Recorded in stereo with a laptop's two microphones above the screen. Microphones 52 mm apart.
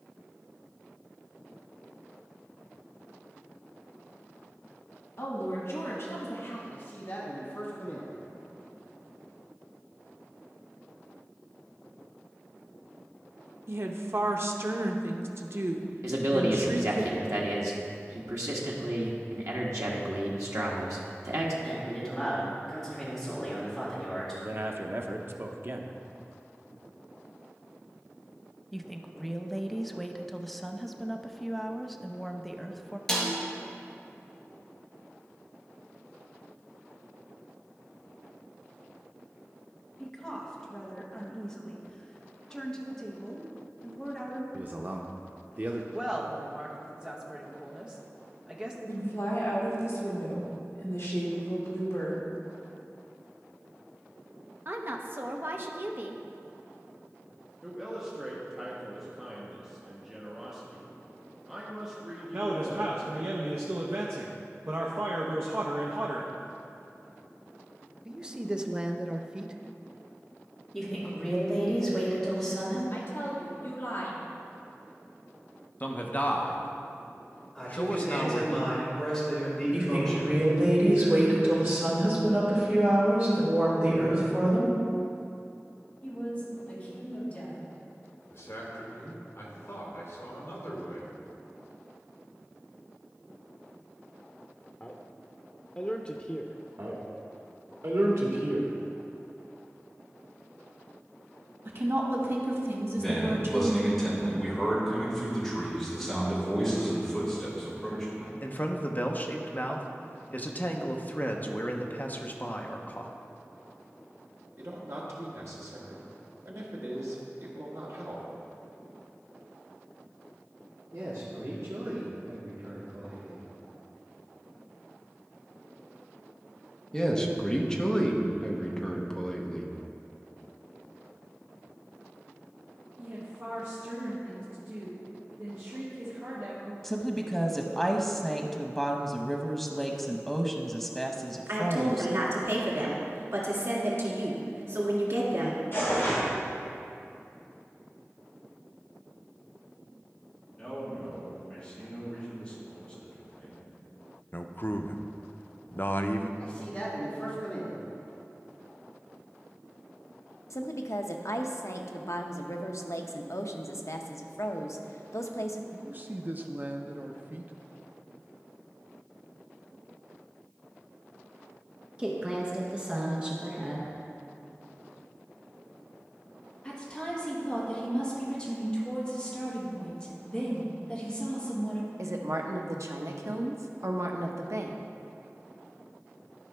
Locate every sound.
5.2 s a woman speaking: 55° left (ahead or behind), 1.4 m
6.7 s a man speaking: 45° left (ahead or behind), 1.0 m
13.7 s a woman speaking: 55° right (ahead or behind), 0.7 m
16.0 s a man speaking: 80° right, 1.1 m
21.6 s a man speaking: 5° left (ahead or behind), 2 m
24.4 s a man speaking: 45° right (ahead or behind), 0.7 m
28.7 s a woman speaking: 5° left (ahead or behind), 0.7 m
33.1 s a snare drum: 5° left (ahead or behind), 2.5 m
40.0 s a woman speaking: 10° left (ahead or behind), 1.0 m
44.5 s a man speaking: 35° right (ahead or behind), 0.6 m
45.9 s a woman speaking: 15° right (ahead or behind), 1.0 m
48.8 s a woman speaking: 60° left (ahead or behind), 1.7 m
54.6 s a woman speaking: 45° right (ahead or behind), 0.6 m
57.6 s a man speaking: 10° right (ahead or behind), 0.9 m
62.3 s a man speaking: 50° right (ahead or behind), 0.6 m
68.0 s a man speaking: 15° right (ahead or behind), 0.6 m
70.7 s a woman speaking: centre (ahead or behind), 2 m
72.9 s a woman speaking: 55° left (ahead or behind), 1.6 m
75.8 s a man speaking: 35° left (ahead or behind), 0.6 m
77.5 s a man speaking: 5° left (ahead or behind), 2.5 m
79.7 s a woman speaking: 40° right (ahead or behind), 3 m
86.0 s a woman speaking: 25° left (ahead or behind), 2.5 m
88.3 s a man speaking: 65° left (ahead or behind), 2.5 m
94.8 s a man speaking: 20° left (ahead or behind), 0.5 m
96.8 s a man speaking: 80° right, 1.8 m
101.7 s a woman speaking: 55° right (ahead or behind), 1.7 m
103.0 s a man speaking: centre (ahead or behind), 2.5 m
108.4 s a man speaking: 35° left (ahead or behind), 0.6 m
114.6 s a man speaking: 70° right (ahead or behind), 1.5 m
120.9 s a man speaking: 75° right (ahead or behind), 2 m
126.9 s a man speaking: 10° left (ahead or behind), 0.8 m
133.0 s a woman speaking: 45° right (ahead or behind), 1.3 m
136.8 s a woman speaking: centre (ahead or behind), 0.7 m
141.5 s a woman speaking: 60° right (ahead or behind), 2.5 m
145.7 s tearing paper: 45° left (ahead or behind), 2.5 m
150.6 s a man speaking: 15° left (ahead or behind), 2 m
154.3 s a man speaking: 40° left (ahead or behind), 0.5 m
156.4 s a man speaking: 20° left (ahead or behind), 2 m
160.5 s a woman speaking: 75° left (ahead or behind), 0.6 m
165.7 s a man speaking: 35° right (ahead or behind), 0.5 m
172.0 s a woman speaking: 20° right (ahead or behind), 0.8 m
176.6 s a woman speaking: 15° left (ahead or behind), 1.5 m
182.0 s a woman speaking: 70° right (ahead or behind), 0.7 m